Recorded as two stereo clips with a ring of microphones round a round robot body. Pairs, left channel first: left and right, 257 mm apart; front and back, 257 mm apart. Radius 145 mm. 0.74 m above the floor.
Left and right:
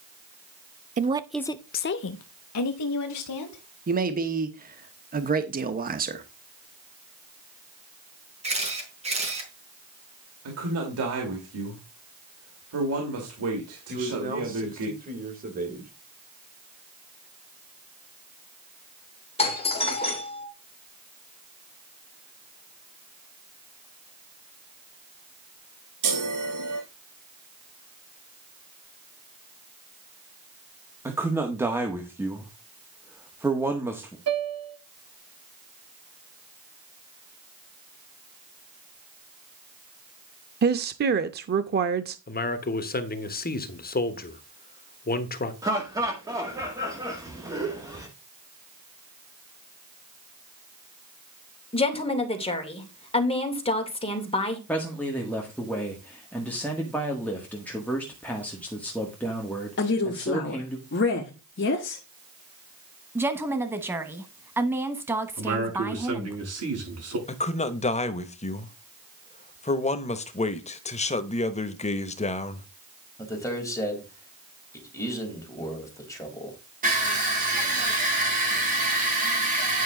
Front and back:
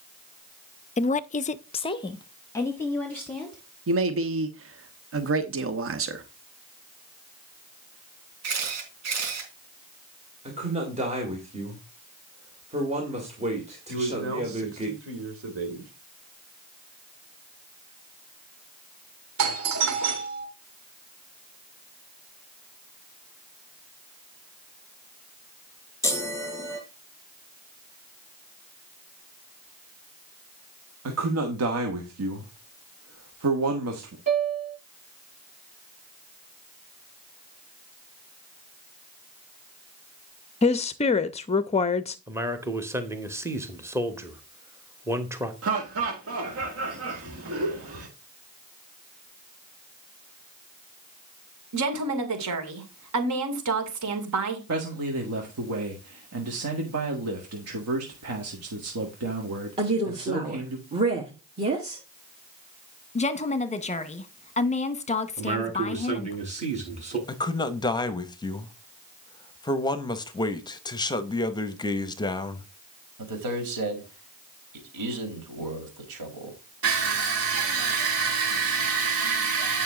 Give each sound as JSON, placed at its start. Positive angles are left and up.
{"t": 1.0, "sound": "a woman speaking", "azimuth_deg": -50, "distance_m": 0.5}
{"t": 3.9, "sound": "a man speaking", "azimuth_deg": -145, "distance_m": 1.1}
{"t": 8.4, "sound": "a camera shutter", "azimuth_deg": -155, "distance_m": 4.0}
{"t": 10.4, "sound": "a man speaking", "azimuth_deg": -115, "distance_m": 2.5}
{"t": 13.9, "sound": "a man speaking", "azimuth_deg": -145, "distance_m": 3.0}
{"t": 19.4, "sound": "a doorbell", "azimuth_deg": 155, "distance_m": 3.5}
{"t": 26.0, "sound": "a chime", "azimuth_deg": -80, "distance_m": 5.0}
{"t": 31.1, "sound": "a man speaking", "azimuth_deg": -170, "distance_m": 1.5}
{"t": 34.3, "sound": "a piano", "azimuth_deg": -120, "distance_m": 7.0}
{"t": 40.6, "sound": "a woman speaking", "azimuth_deg": -55, "distance_m": 0.7}
{"t": 42.3, "sound": "a man speaking", "azimuth_deg": 105, "distance_m": 1.2}
{"t": 45.6, "sound": "laughter", "azimuth_deg": -165, "distance_m": 2.0}
{"t": 51.7, "sound": "a woman speaking", "azimuth_deg": 160, "distance_m": 2.5}
{"t": 54.7, "sound": "a man speaking", "azimuth_deg": 175, "distance_m": 1.8}
{"t": 59.8, "sound": "a woman speaking", "azimuth_deg": 115, "distance_m": 1.4}
{"t": 63.1, "sound": "a woman speaking", "azimuth_deg": -20, "distance_m": 1.1}
{"t": 65.4, "sound": "a man speaking", "azimuth_deg": -115, "distance_m": 6.5}
{"t": 67.3, "sound": "a man speaking", "azimuth_deg": 55, "distance_m": 0.9}
{"t": 73.2, "sound": "a man speaking", "azimuth_deg": 165, "distance_m": 3.5}
{"t": 76.8, "sound": "crushing", "azimuth_deg": -150, "distance_m": 4.5}